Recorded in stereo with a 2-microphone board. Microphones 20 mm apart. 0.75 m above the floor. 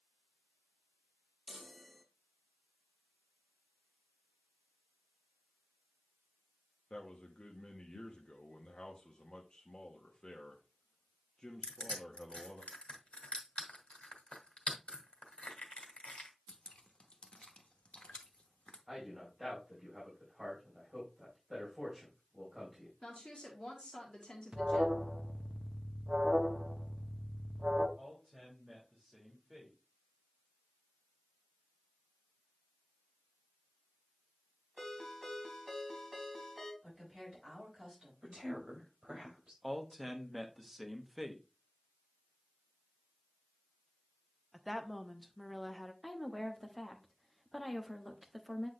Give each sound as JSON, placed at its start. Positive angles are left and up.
{"t": 1.5, "sound": "a chime", "side_deg": -15, "distance_m": 0.8}
{"t": 6.9, "sound": "a man speaking", "side_deg": 30, "distance_m": 1.0}
{"t": 11.6, "sound": "crushing", "side_deg": 85, "distance_m": 1.6}
{"t": 16.5, "sound": "dripping", "side_deg": 75, "distance_m": 0.9}
{"t": 18.9, "sound": "a man speaking", "side_deg": -20, "distance_m": 3.5}
{"t": 23.0, "sound": "a woman speaking", "side_deg": 50, "distance_m": 1.5}
{"t": 24.5, "sound": "an alarm", "side_deg": -60, "distance_m": 0.8}
{"t": 28.0, "sound": "a man speaking", "side_deg": -45, "distance_m": 2.5}
{"t": 34.8, "sound": "a ringtone", "side_deg": 20, "distance_m": 1.9}
{"t": 36.8, "sound": "a woman speaking", "side_deg": -25, "distance_m": 4.5}
{"t": 38.2, "sound": "a woman speaking", "side_deg": -50, "distance_m": 3.5}
{"t": 39.6, "sound": "a man speaking", "side_deg": -20, "distance_m": 1.0}
{"t": 44.5, "sound": "a woman speaking", "side_deg": -5, "distance_m": 0.6}
{"t": 46.0, "sound": "a woman speaking", "side_deg": 5, "distance_m": 1.1}